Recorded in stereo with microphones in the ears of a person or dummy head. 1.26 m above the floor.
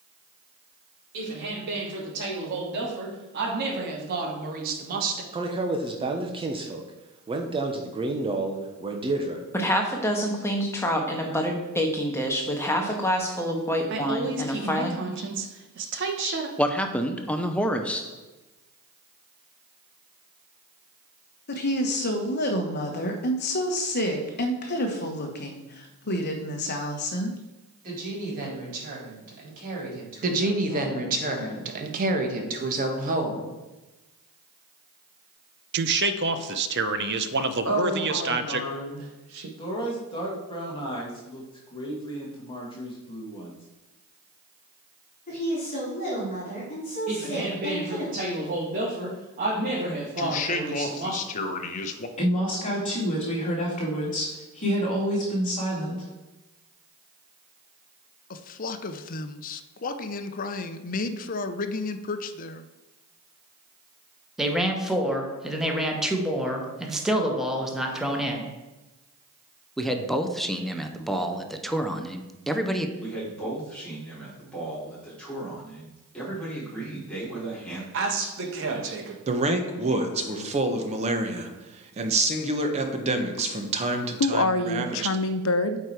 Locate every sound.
1.1 s a woman speaking: 65° right (ahead or behind), 4 m; by 5.2 s 45° right (ahead or behind), 1.3 m
5.3 s a man speaking: 25° right (ahead or behind), 0.9 m
9.5 s a woman speaking: 15° left (ahead or behind), 1.3 m
13.9 s a woman speaking: 60° right (ahead or behind), 1.2 m
16.6 s a man speaking: 5° left (ahead or behind), 0.6 m
21.5 s a woman speaking: 55° left (ahead or behind), 1.2 m
27.8 s a woman speaking: 50° right (ahead or behind), 3.5 m
30.2 s a woman speaking: 45° right (ahead or behind), 1.4 m
35.7 s a man speaking: 60° right (ahead or behind), 0.7 m
37.6 s a woman speaking: 75° right (ahead or behind), 1.4 m
39.6 s a man speaking: 25° left (ahead or behind), 2 m
45.3 s a woman speaking: 45° left (ahead or behind), 3.5 m
47.1 s a woman speaking: 40° right (ahead or behind), 1.9 m
50.2 s a man speaking: 40° left (ahead or behind), 0.8 m
52.2 s a woman speaking: 40° left (ahead or behind), 2.5 m
58.3 s a man speaking: 45° left (ahead or behind), 0.7 m
64.4 s a man speaking: 5° right (ahead or behind), 1.3 m
69.8 s a man speaking: centre (ahead or behind), 0.7 m
73.0 s a man speaking: 5° left (ahead or behind), 4 m
77.9 s a man speaking: 65° right (ahead or behind), 1.5 m
79.3 s a man speaking: 40° right (ahead or behind), 1.1 m
84.2 s a woman speaking: 75° left (ahead or behind), 0.6 m